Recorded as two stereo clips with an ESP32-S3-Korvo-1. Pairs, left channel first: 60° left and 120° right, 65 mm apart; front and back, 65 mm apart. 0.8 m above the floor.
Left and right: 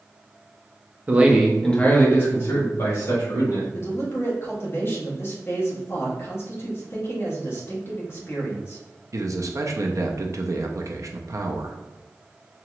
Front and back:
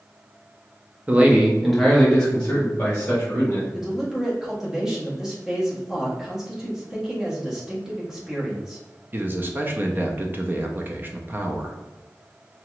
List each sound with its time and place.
1.1 s a man speaking: 145° right, 0.8 m; by 3.6 s 60° left, 2 m
3.7 s a man speaking: 95° left, 1.6 m
9.1 s a man speaking: 130° right, 0.5 m